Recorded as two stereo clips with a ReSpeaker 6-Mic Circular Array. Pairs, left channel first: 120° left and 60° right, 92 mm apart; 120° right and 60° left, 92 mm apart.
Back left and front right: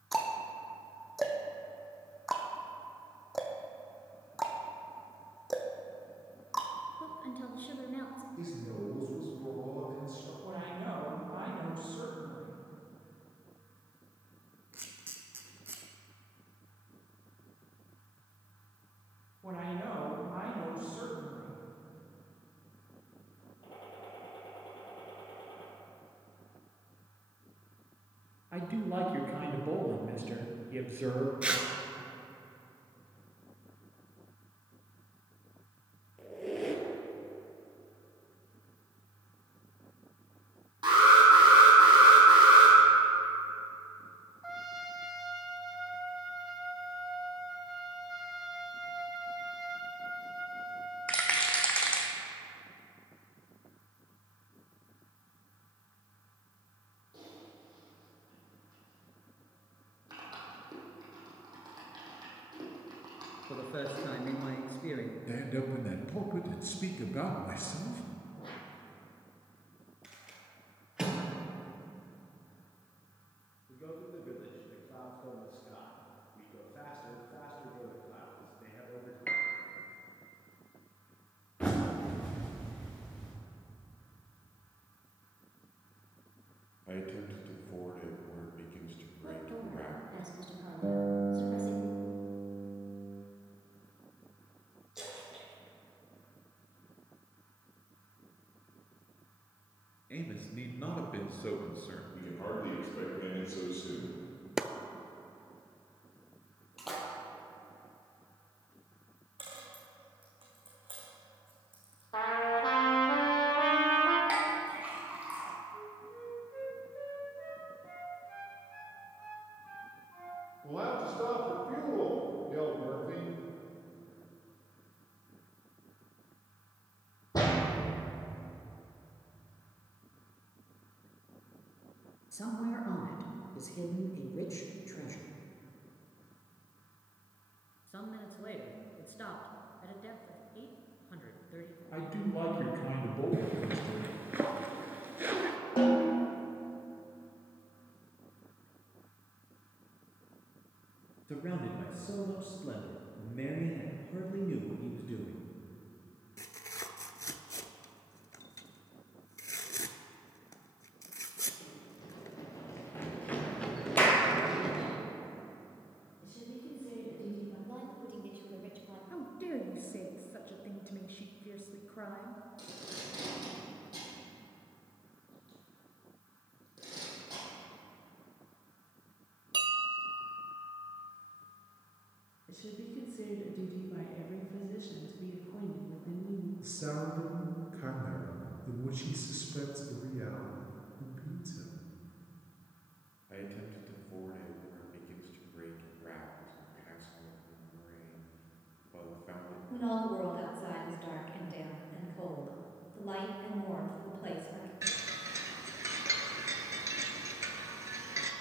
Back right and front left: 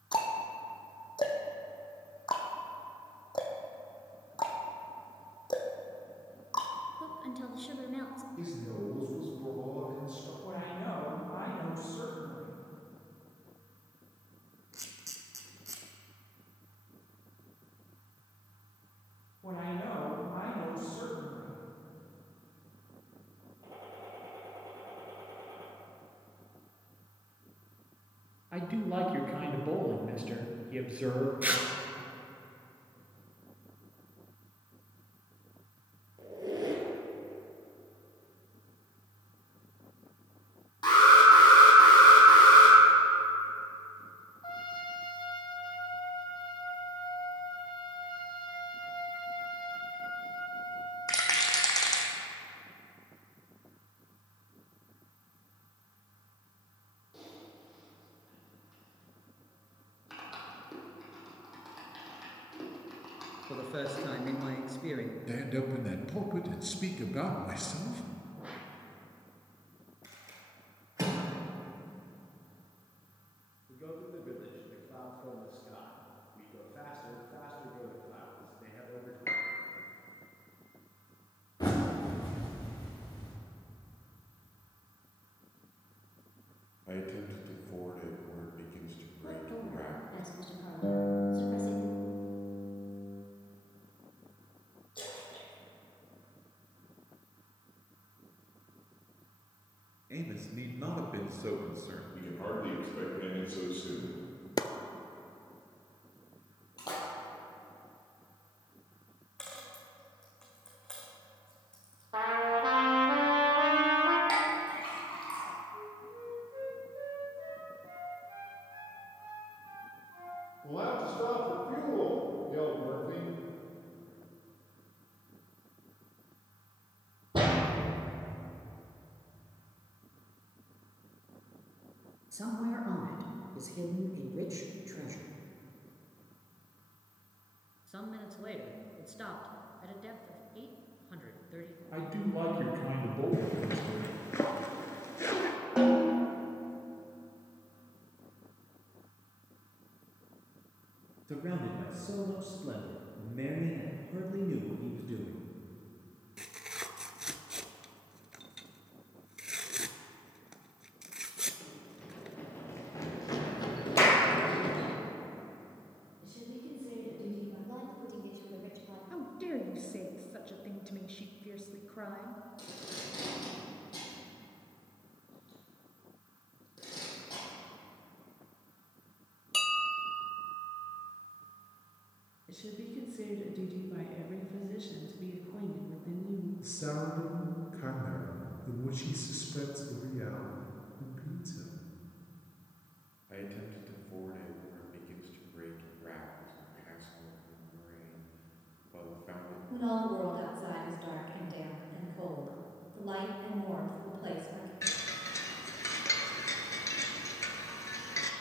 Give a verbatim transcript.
Until the sugar melts. His nose was broad and strong. What I know, I know certainly. What I know, I know certainly. I do like your kind of bowling, mister, he observed. For the first time in my experience. Stand up in that pulpit and speak about myself? We go through the village, the clouds go in the sky. We go faster, faster go the clouds. They have overtaken. I attempted to forward it where it begins to break and crack. Asked Mister Carlin, suppressing. Amos need not have been so concerned. We can hardly expect anything so soon. We'll have to stop for fuel, yelled Murphy. Somewhere on it is hidden a rich treasure. Some minutes later, it stopped at a depth of eight hundred thirty. I do like your kind of bowling, mister. Surrounded by so much splendor, Marion hardly knew what he was doing. She fiercely cried. It should be considered a duty by every physician to be acquainted with the new sounding chimera in which he suspects a reality impedes him. I attempted to forward it where it begins to break and wrap as a castle in the moraine, but found it. When all the world outside is dark and damp and cold, the light and warmth of the place like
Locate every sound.
0.1 s ticking: 150° right, 1.5 m
7.0 s a woman speaking: 155° left, 1.1 m
8.4 s a man speaking: 15° right, 3.5 m
10.4 s a woman speaking: 75° right, 3 m
14.7 s a camera shutter: 5° left, 1.3 m
19.4 s a woman speaking: 135° right, 4 m
23.6 s a gunshot: 100° left, 2 m
28.5 s a man speaking: 10° right, 1.6 m
31.4 s tearing paper: 5° left, 1.1 m
36.2 s a squeak: 35° left, 1.8 m
40.8 s an alarm: 85° right, 3.5 m
44.4 s a trumpet: 150° right, 0.9 m
51.1 s a rattle: 165° right, 1.5 m
57.1 s typing on a keyboard: 25° right, 3.5 m
63.5 s a man speaking: 150° left, 1.1 m
65.3 s a man speaking: 155° left, 1.2 m
68.4 s a whoosh: 135° left, 2 m
70.0 s a rattle: 20° left, 2.5 m
73.7 s a man speaking: 175° left, 1.8 m
79.3 s a piano: 175° right, 1.2 m
81.6 s a bird: 165° right, 3 m
86.9 s a man speaking: 175° right, 2 m
89.2 s a woman speaking: 95° right, 2.5 m
90.8 s a guitar: 110° right, 1.0 m
95.0 s a splash: 145° right, 3 m
100.1 s a man speaking: 65° left, 1.2 m
102.1 s a man speaking: 175° left, 2.5 m
104.6 s chopping: 140° right, 0.5 m
106.8 s a splash: 150° right, 3 m
109.4 s a dropped coin: 40° right, 2.5 m
112.1 s a trumpet: 90° left, 2 m
114.3 s a clink: 135° right, 3 m
115.7 s a flute: 40° left, 4 m
120.6 s a man speaking: 140° right, 4.5 m
127.3 s a door slam: 75° left, 2.5 m
132.3 s a woman speaking: 85° left, 1.6 m
137.9 s a man speaking: 125° left, 1.1 m
141.9 s a man speaking: 85° left, 2.0 m
143.3 s a zipper: 105° right, 0.9 m
145.8 s a snare drum: 140° left, 4 m
151.3 s a man speaking: 70° left, 1.3 m
156.4 s tearing paper: 140° left, 0.5 m
161.6 s running footsteps: 150° left, 2.5 m; by 165.0 s 140° right, 3 m
164.0 s a clap: 175° right, 2.0 m
166.2 s a woman speaking: 60° left, 4.5 m
167.7 s a woman speaking: 5° left, 2 m
169.1 s a woman speaking: 165° left, 1.3 m
172.6 s tape being pulled: 90° right, 4 m
179.5 s a bell: 35° right, 0.5 m
182.5 s a woman speaking: 140° left, 1.2 m
186.6 s a man speaking: 90° right, 1.9 m
193.3 s a man speaking: straight behind, 2 m
199.7 s a woman speaking: 60° left, 2.5 m
204.8 s a chime: 90° right, 0.9 m